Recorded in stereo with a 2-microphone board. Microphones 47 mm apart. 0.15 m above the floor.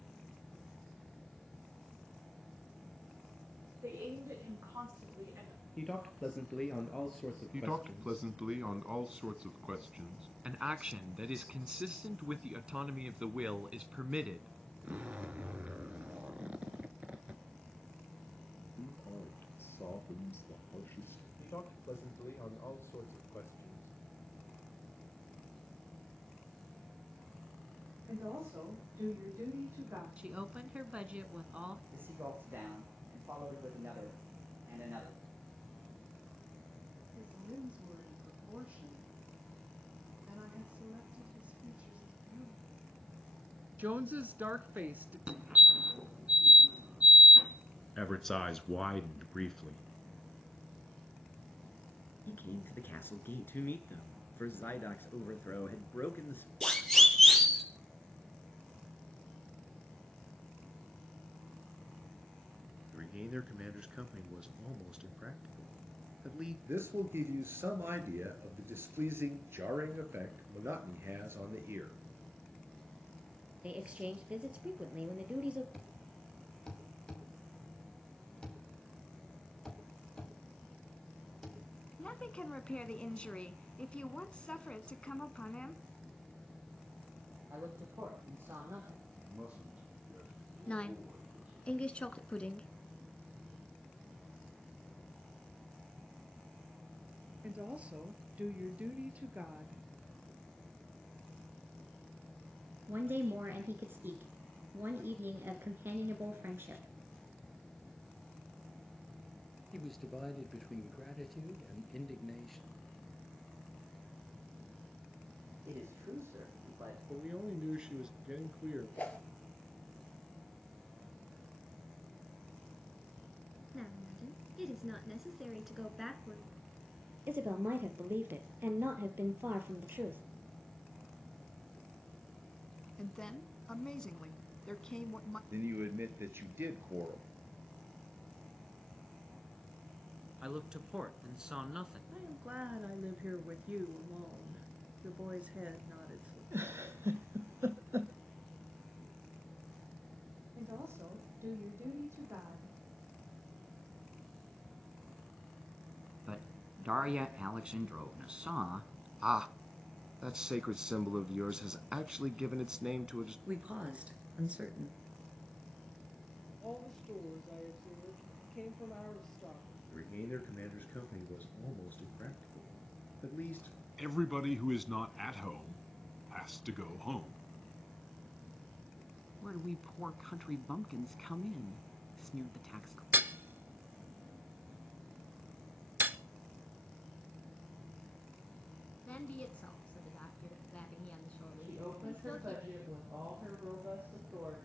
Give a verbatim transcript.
They aimed at him constantly and He talked pleasantly on all sorts of he questions. He talked pleasantly on all sorts of questions. An action that is consistent with the autonomy of the will is permitted. He softens the harshest. He talked pleasantly on all sorts of questions. And also, do your duty to God. She opened her budget with all... Missy gulped down and followed with another and another. His limbs were in proportion, and I had selected his features as beautiful. Jones's dark face... Everett's eyes widened briefly. He came to the castle gate to meet them, for Zydok's overthrow had broken the... To regain their commander's company was almost impractical. At least this will give you some idea of the displeasing, jarring effect monotony has on the ear. They exchanged visits frequently when the duties of... Nothing can repair the injury if you once suffer it to come upon him. I looked at port and saw nothing. Nine. English chocolate pudding. And also, do your duty to God. One day more and he could speak. One evening of companionable friendship. He was divided between gratitude and indignation. It is true, sir, but... But we only knew she was getting clear. Now, madam, it is not necessary to go backward. Isabel might have believed it, and not have been far from the truth. And then, amazingly, there came what might... Then you admit that you did quarrel. I looked to port and saw nothing. I am glad I live here with you alone. The boy's head nodded. And also, do your duty to God. But Darya Alexandrovna saw... Ah, that sacred symbol of yours has actually given its name to it. We paused, uncertain. All the stores, I observed, came from our stock. To regain their commander's company was almost impractical. At least... Everybody who is not at home has to go home. Where do we poor country bumpkins come in? Sneered the tax collector. Then be it so, said the doctor, slapping me on the shoulder. She opened her budget with all her robust authority.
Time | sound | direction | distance
3.8 | a woman speaking | 75° right (ahead or behind) | 9.5 m
5.8 | a man speaking | 10° left (ahead or behind) | 3 m
7.5 | a man speaking | 20° right (ahead or behind) | 1.7 m
10.4 | a man speaking | 20° right (ahead or behind) | 1.2 m
14.8 | a zipper | 30° right (ahead or behind) | 1.1 m
18.8 | a man speaking | 60° left (ahead or behind) | 3.5 m
21.4 | a man speaking | 75° left (ahead or behind) | 4 m
28.1 | a woman speaking | 70° right (ahead or behind) | 10 m
30.2 | a woman speaking | 25° right (ahead or behind) | 1.5 m
31.9 | a man speaking | 50° right (ahead or behind) | 9.5 m
37.1 | a woman speaking | 35° right (ahead or behind) | 7.5 m
43.8 | a woman speaking | 40° right (ahead or behind) | 1.4 m
45.3 | a fire alarm | 25° right (ahead or behind) | 2.5 m
48.0 | a man speaking | 10° left (ahead or behind) | 1.7 m
52.3 | a man speaking | 50° left (ahead or behind) | 2 m
56.6 | a siren | 15° left (ahead or behind) | 3.5 m
62.9 | a man speaking | 15° right (ahead or behind) | 1.8 m
66.7 | a man speaking | 60° right (ahead or behind) | 3.5 m
73.6 | a woman speaking | 30° right (ahead or behind) | 3.5 m
75.7 | a thud | 15° left (ahead or behind) | 5.5 m
82.0 | a woman speaking | 25° left (ahead or behind) | 1.4 m
87.5 | a man speaking | 70° right (ahead or behind) | 6.5 m
89.2 | a man speaking | 35° right (ahead or behind) | 6 m
90.7 | a woman speaking | 25° left (ahead or behind) | 1.4 m
97.4 | a woman speaking | 30° right (ahead or behind) | 2.5 m
102.9 | a woman speaking | 55° right (ahead or behind) | 2.5 m
109.7 | a man speaking | 5° left (ahead or behind) | 2.5 m
115.7 | a man speaking | 75° right (ahead or behind) | 7 m
117.1 | a man speaking | 15° right (ahead or behind) | 2 m
119.0 | a whoosh | 35° left (ahead or behind) | 3.5 m
123.7 | a woman speaking | 5° right (ahead or behind) | 2 m
127.3 | a woman speaking | 50° right (ahead or behind) | 3 m
133.0 | a woman speaking | 20° left (ahead or behind) | 1.1 m
135.5 | a man speaking | 60° right (ahead or behind) | 2 m
140.4 | a man speaking | 20° right (ahead or behind) | 1.4 m
142.1 | a woman speaking | 30° right (ahead or behind) | 2 m
146.5 | a giggle | 70° right (ahead or behind) | 1.2 m
150.6 | a woman speaking | 70° right (ahead or behind) | 7 m
156.3 | a man speaking | 20° right (ahead or behind) | 1.5 m
159.2 | a man speaking | 15° right (ahead or behind) | 1.1 m
163.5 | a woman speaking | 25° right (ahead or behind) | 2.5 m
166.6 | a woman speaking | 15° left (ahead or behind) | 4 m
169.9 | a man speaking | 40° left (ahead or behind) | 2.0 m
174.0 | a man speaking | centre (ahead or behind) | 1.1 m
179.4 | a woman speaking | 10° left (ahead or behind) | 1.1 m
183.1 | hammering | 55° right (ahead or behind) | 0.7 m
189.1 | a woman speaking | 30° left (ahead or behind) | 1.5 m
191.6 | a woman speaking | 45° right (ahead or behind) | 8 m